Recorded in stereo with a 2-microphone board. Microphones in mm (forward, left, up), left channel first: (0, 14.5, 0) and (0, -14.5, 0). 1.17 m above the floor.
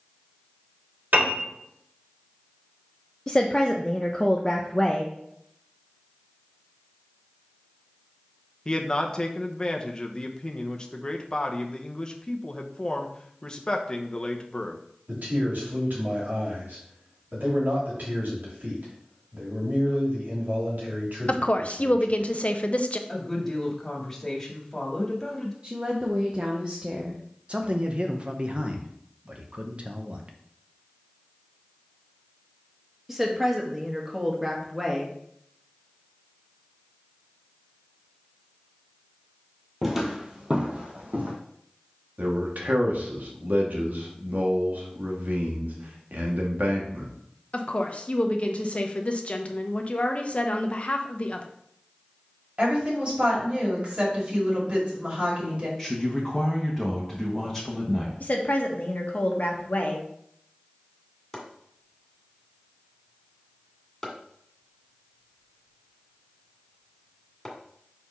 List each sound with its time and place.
1.1 s a piano: 80° right, 3 m
3.3 s a woman speaking: 15° left (ahead or behind), 0.6 m
8.7 s a man speaking: 30° left (ahead or behind), 0.8 m
15.1 s a man speaking: 80° right, 3 m
21.3 s a woman speaking: 50° left (ahead or behind), 0.6 m
23.1 s a woman speaking: 10° left (ahead or behind), 2.0 m
25.6 s a woman speaking: 35° right (ahead or behind), 0.9 m
27.5 s a man speaking: 40° right (ahead or behind), 1.0 m
33.1 s a woman speaking: 5° right (ahead or behind), 1.5 m
39.8 s footsteps: 10° right (ahead or behind), 1.6 m; by 41.4 s 65° right (ahead or behind), 2.5 m
42.2 s a man speaking: 70° right (ahead or behind), 1.7 m
47.5 s a woman speaking: 45° left (ahead or behind), 1.0 m
52.6 s a woman speaking: 45° right (ahead or behind), 2.5 m
55.8 s a man speaking: centre (ahead or behind), 1.1 m
58.2 s a woman speaking: 60° left (ahead or behind), 1.4 m
61.3 s chopping: 10° left (ahead or behind), 1.9 m